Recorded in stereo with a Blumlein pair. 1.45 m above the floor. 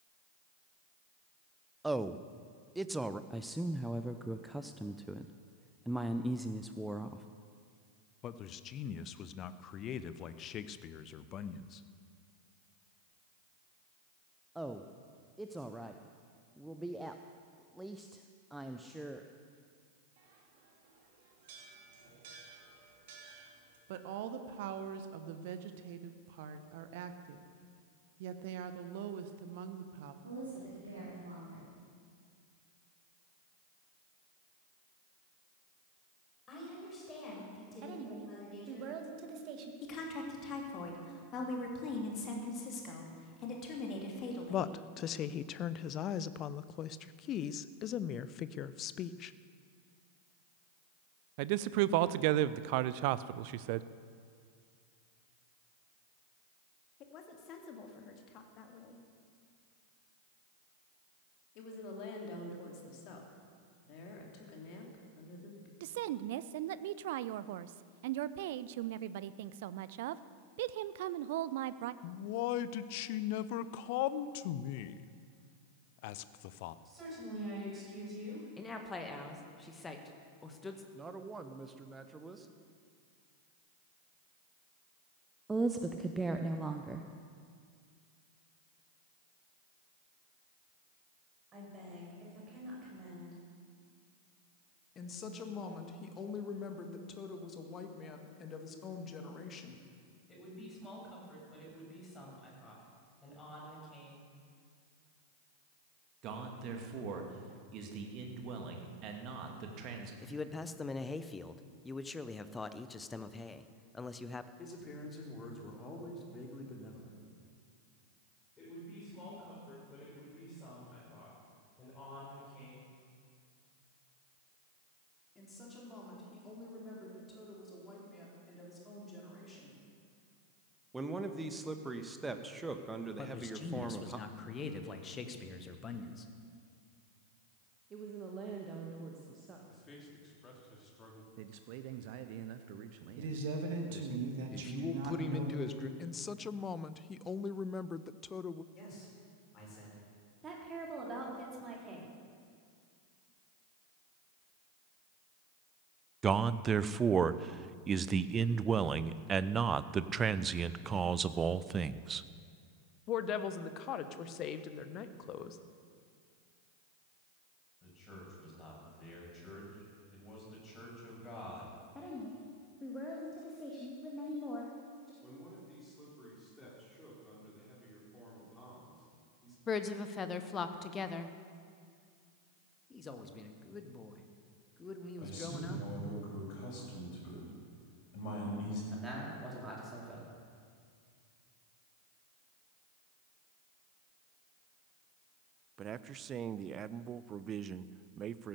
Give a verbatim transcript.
Oh, it's all right. I soon, however, grew accustomed to it, and my uneasiness wore off. Butler's genius was not creative like Shakespeare's or Bunyan's. Oh, it's all right. We'll be at least, I am sure. But all the powers of the vegetative part are active, yet they are the lowest among the powers. Elizabeth Barrett Hoffman. I understand. At any rate, we whirled to the station. He contracted typhoid while we were playing in San Francisco, and it terminated fatally. But to say he turned his eyes upon the cloister keys is a mere figure of speech. I disapprove altogether of the cottage hospital, she said. It wasn't sensible for her to talk that way. It was in the land down towards the south. There I took a nap under the... Descend, miss, and let me try your horse. And your page, whom everybody thinks so much of, bid him come and hold my bright... Why did she never come to me? Asked the fox. Certainly I excuse you. In our play hours, she sate, or stood... Not a one, Mister Naturalist. Elizabeth could bear it no longer. I beg, if I cannot command. In such a moment, he only remembered that Toto was a white man and of his own generation. It would be small comfort, but it would be some, I thought, and on I came. God, therefore, is the indwelling and not the trans... If you had passed them in a hayfield, you would surely have thought each a stem of hay, unless you have... His appearance and words were always vaguely benevolent. It would be small comfort, but it would be some, I thought, and on I came. In such a moment, he only remembered that Toto was a white man and of his own generation. When one of these slippery steps shook under the heavier form of... was not creative like Shakespeare's or Bunyan's. It was in the land down towards the south. His face expressed his struggle. They displayed anxiety enough to reach land. It is evident to me that if you will put him into his... In such a moment, he only remembered that Toto would... Yes, I said. That parable about fits my case. God, therefore, is the indwelling and not the transient cause of all things. Poor devils in the cottage were saved in their night clothes. The church was not their church, it was the church of God. At any rate, we whirled into the station with many more. When one of these slippery steps shook under the heavier form of Hans, birds of a feather flocked together. He's always been a good boy. Good when he was I growing up. I grew accustomed to it, and my uneasiness. And that wasn't like some feather. But after seeing the admirable provision made for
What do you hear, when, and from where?
1.8 s a man speaking: 5° right, 0.7 m
3.3 s a man speaking: straight ahead, 0.6 m
8.2 s a man speaking: 30° left, 0.7 m
14.6 s a man speaking: 5° right, 0.7 m
20.2 s a bell: 55° right, 2.5 m
23.9 s a woman speaking: 50° right, 1.2 m
30.2 s a woman speaking: 70° right, 3.5 m
36.5 s a woman speaking: 20° left, 5.5 m
37.8 s a woman speaking: 40° right, 2.0 m
39.8 s a woman speaking: 30° left, 3 m
44.5 s a woman speaking: 30° left, 0.5 m
51.4 s a man speaking: 45° right, 0.5 m
57.0 s a woman speaking: 35° left, 2 m
61.5 s a woman speaking: 40° left, 3 m
65.8 s a woman speaking: 55° right, 0.5 m
72.0 s a man speaking: 50° left, 0.6 m
76.8 s a woman speaking: 20° right, 7.5 m
78.6 s a woman speaking: 15° left, 1.7 m
80.9 s a man speaking: 15° right, 1.2 m
85.5 s a woman speaking: 10° right, 0.7 m
91.5 s a woman speaking: 25° right, 6.5 m
95.0 s a woman speaking: 25° left, 1.8 m
100.3 s a woman speaking: 15° left, 6.5 m
106.2 s a man speaking: 35° right, 2 m
110.2 s a man speaking: 15° left, 0.8 m
114.6 s a man speaking: 25° left, 3 m
118.6 s a woman speaking: 20° left, 5.5 m
125.3 s a woman speaking: 15° left, 4.5 m
130.9 s a man speaking: 10° right, 1.2 m
133.2 s a man speaking: 25° left, 1.5 m
137.9 s a woman speaking: 25° right, 1.7 m
139.7 s a man speaking: 20° left, 3.5 m
141.4 s a man speaking: 45° right, 0.8 m
143.2 s a man speaking: 55° right, 2 m
144.5 s a man speaking: 20° left, 1.3 m
146.0 s a woman speaking: 20° left, 0.5 m
148.7 s a man speaking: 30° left, 6 m
150.4 s a woman speaking: 20° right, 4 m
156.2 s a man speaking: 20° right, 0.6 m
163.1 s a woman speaking: 35° left, 1.0 m
167.8 s a man speaking: 20° left, 6.5 m
171.9 s a woman speaking: 10° left, 2 m
175.2 s a man speaking: 5° left, 4.5 m
179.7 s a woman speaking: 20° left, 1.1 m
182.9 s a man speaking: 20° left, 1.6 m
185.2 s a man speaking: 40° left, 5.5 m
188.9 s a man speaking: 5° right, 4 m
195.8 s a man speaking: 25° right, 0.5 m